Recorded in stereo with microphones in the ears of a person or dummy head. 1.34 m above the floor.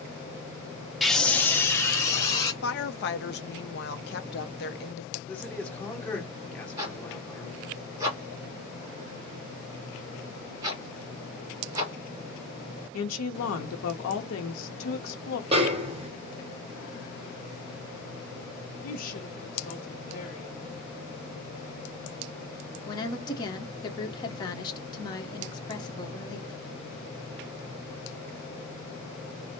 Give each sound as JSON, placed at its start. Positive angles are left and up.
{"t": 1.0, "sound": "a scream", "side_deg": 0, "distance_m": 0.8}
{"t": 2.6, "sound": "a woman speaking", "side_deg": 55, "distance_m": 0.5}
{"t": 5.3, "sound": "a man speaking", "side_deg": 5, "distance_m": 1.7}
{"t": 6.8, "sound": "a zipper", "side_deg": -25, "distance_m": 1.7}
{"t": 12.9, "sound": "a woman speaking", "side_deg": 85, "distance_m": 0.7}
{"t": 15.5, "sound": "a snare drum", "side_deg": -30, "distance_m": 0.8}
{"t": 18.8, "sound": "a woman speaking", "side_deg": 45, "distance_m": 0.7}
{"t": 22.9, "sound": "a woman speaking", "side_deg": 25, "distance_m": 1.0}